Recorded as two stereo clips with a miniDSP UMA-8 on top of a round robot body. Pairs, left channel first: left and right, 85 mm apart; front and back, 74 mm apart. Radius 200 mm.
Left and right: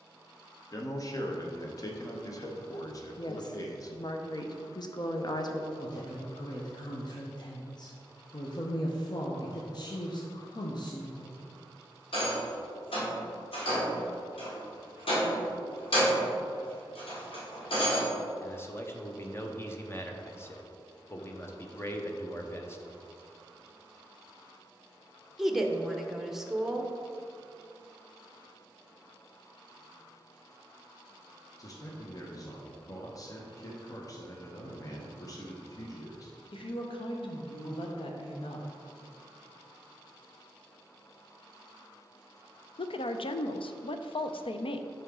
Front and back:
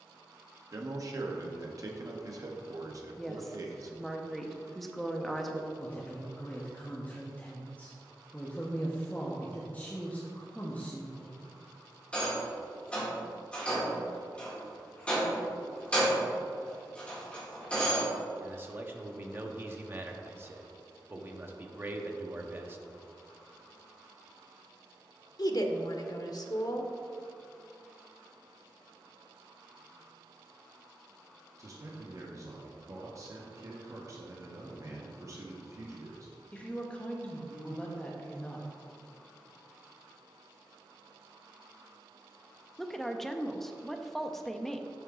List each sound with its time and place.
0.7 s a man speaking: 140° left, 1.0 m
3.2 s a woman speaking: 85° left, 1.0 m
5.8 s a woman speaking: 65° left, 1.0 m
12.1 s a rattle: 75° left, 1.7 m
18.4 s a man speaking: 135° left, 1.0 m
25.4 s a woman speaking: 5° right, 1.0 m
31.6 s a man speaking: 135° left, 1.2 m
36.5 s a woman speaking: 70° left, 1.1 m
42.8 s a woman speaking: 85° left, 0.5 m